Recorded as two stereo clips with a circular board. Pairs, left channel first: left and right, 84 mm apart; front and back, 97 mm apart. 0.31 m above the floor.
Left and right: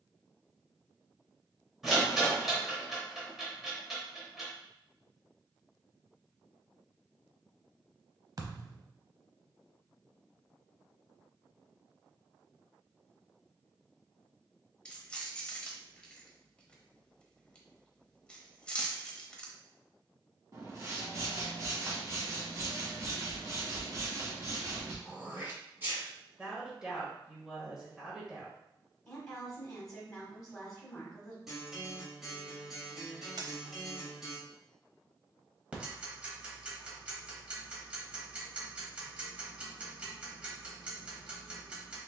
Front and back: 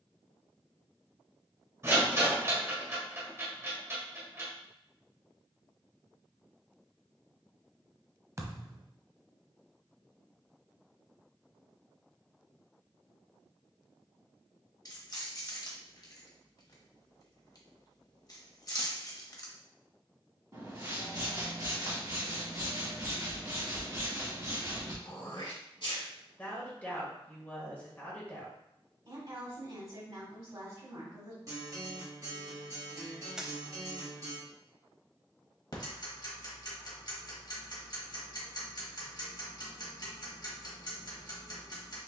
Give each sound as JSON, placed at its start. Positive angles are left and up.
{"t": 1.8, "sound": "a rattle", "azimuth_deg": -175, "distance_m": 1.4}
{"t": 8.4, "sound": "a thud", "azimuth_deg": -125, "distance_m": 0.7}
{"t": 14.8, "sound": "keys jangling", "azimuth_deg": 15, "distance_m": 0.9}
{"t": 20.5, "sound": "a whoosh", "azimuth_deg": -135, "distance_m": 2.0}
{"t": 25.0, "sound": "throat clearing", "azimuth_deg": -30, "distance_m": 1.5}
{"t": 26.4, "sound": "a woman speaking", "azimuth_deg": -25, "distance_m": 1.4}
{"t": 29.1, "sound": "a woman speaking", "azimuth_deg": 170, "distance_m": 1.5}
{"t": 31.5, "sound": "a guitar", "azimuth_deg": -170, "distance_m": 1.4}
{"t": 33.4, "sound": "a dropped coin", "azimuth_deg": -100, "distance_m": 0.6}
{"t": 35.7, "sound": "ticking", "azimuth_deg": -20, "distance_m": 1.2}